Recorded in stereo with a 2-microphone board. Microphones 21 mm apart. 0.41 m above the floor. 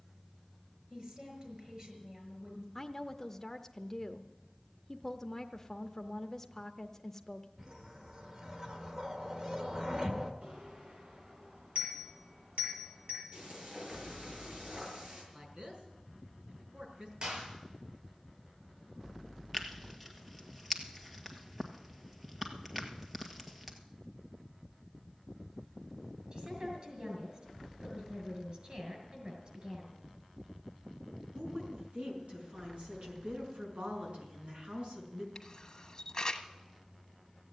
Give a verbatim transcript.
He stamped impatiently on the wooden... I know what those darts can do. He pulled a microphone from one of his pockets and spoke. Like this? Or crispy? She sent out the two youngest, put the third in his chair, and breakfast began. Who would think to find such a bit of frivolity in the house of mid...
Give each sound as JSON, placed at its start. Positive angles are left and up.
{"t": 0.9, "sound": "a woman speaking", "side_deg": -30, "distance_m": 6.0}
{"t": 2.8, "sound": "a woman speaking", "side_deg": 20, "distance_m": 0.8}
{"t": 7.6, "sound": "a whoosh", "side_deg": -35, "distance_m": 1.6}
{"t": 10.4, "sound": "a bicycle bell", "side_deg": -75, "distance_m": 7.5}
{"t": 13.3, "sound": "frying", "side_deg": -70, "distance_m": 8.0}
{"t": 15.3, "sound": "a man speaking", "side_deg": -55, "distance_m": 5.0}
{"t": 17.2, "sound": "a clap", "side_deg": -60, "distance_m": 5.5}
{"t": 19.5, "sound": "tearing paper", "side_deg": -10, "distance_m": 1.6}
{"t": 26.3, "sound": "a woman speaking", "side_deg": -50, "distance_m": 6.5}
{"t": 31.3, "sound": "a woman speaking", "side_deg": -75, "distance_m": 5.5}
{"t": 35.4, "sound": "a camera shutter", "side_deg": 35, "distance_m": 1.2}